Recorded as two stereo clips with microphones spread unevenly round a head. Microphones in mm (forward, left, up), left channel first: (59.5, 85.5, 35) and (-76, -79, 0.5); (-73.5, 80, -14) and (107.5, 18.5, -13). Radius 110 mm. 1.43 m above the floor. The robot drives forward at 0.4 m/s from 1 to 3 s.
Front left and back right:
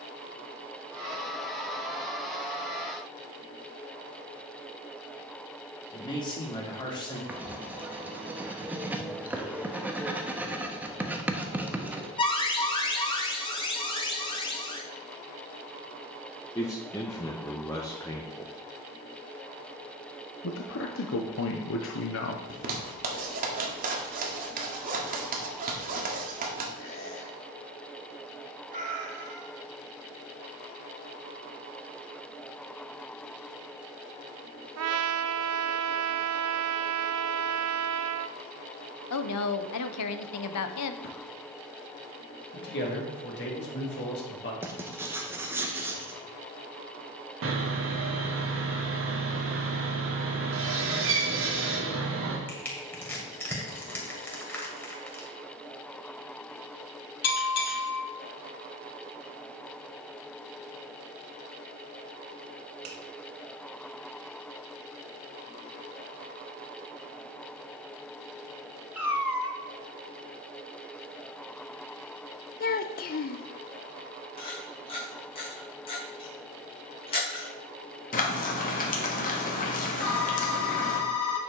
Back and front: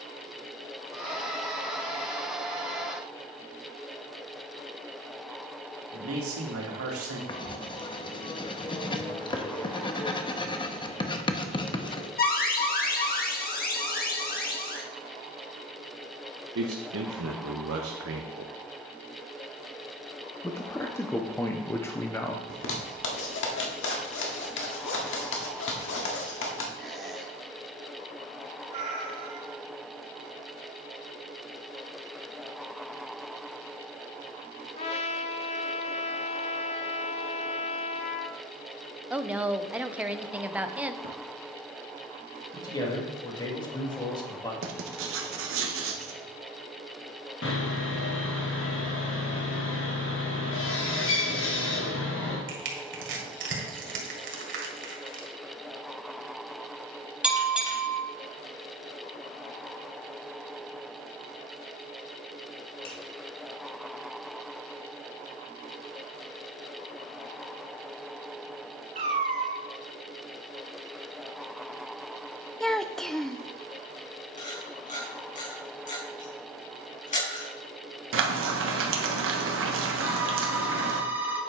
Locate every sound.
5.9 s a man speaking: 20° right, 2.5 m
7.3 s writing: 135° left, 0.8 m
12.2 s an alarm: 120° left, 1.8 m
16.6 s a man speaking: 25° right, 0.9 m
20.4 s a man speaking: 85° left, 0.7 m
22.5 s a zipper: 175° left, 1.6 m
26.8 s a squeak: 70° left, 2.5 m
28.7 s a cat meowing: 70° right, 1.4 m
34.8 s a trumpet: 145° right, 0.6 m
39.1 s a woman speaking: 65° left, 0.8 m
41.0 s tapping: 20° left, 3 m
42.5 s a man speaking: 90° left, 2.5 m
44.6 s writing: 45° right, 1.0 m
47.4 s sawing: 160° right, 1.8 m
52.5 s crushing: 25° right, 2 m
57.2 s a bell: 65° left, 3.5 m
62.8 s a finger snap: 150° right, 1.7 m
69.0 s a cat meowing: 35° right, 1.6 m
72.6 s a child speaking: 75° left, 0.5 m
74.4 s a camera shutter: 110° left, 5 m
78.1 s frying: 5° right, 1.4 m
80.0 s a phone ringing: 60° left, 1.6 m